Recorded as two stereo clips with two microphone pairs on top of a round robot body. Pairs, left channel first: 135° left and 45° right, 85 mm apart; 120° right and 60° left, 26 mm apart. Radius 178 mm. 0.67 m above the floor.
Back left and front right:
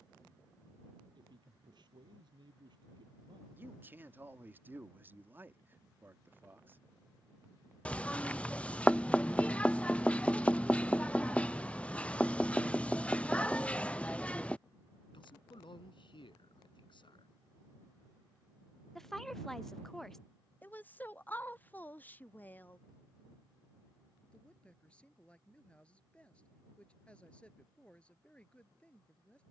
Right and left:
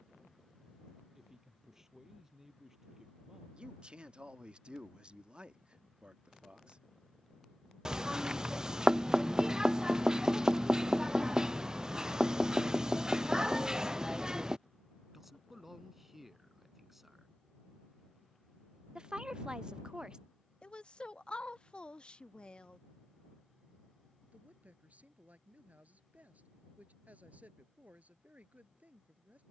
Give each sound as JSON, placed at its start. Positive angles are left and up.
{"t": 1.1, "sound": "a man speaking", "azimuth_deg": -10}
{"t": 3.6, "sound": "a man speaking", "azimuth_deg": 25}
{"t": 7.8, "sound": "knocking", "azimuth_deg": 90}
{"t": 15.1, "sound": "a man speaking", "azimuth_deg": 140}
{"t": 18.9, "sound": "a woman speaking", "azimuth_deg": 70}
{"t": 20.6, "sound": "a woman speaking", "azimuth_deg": -160}
{"t": 24.2, "sound": "a man speaking", "azimuth_deg": 60}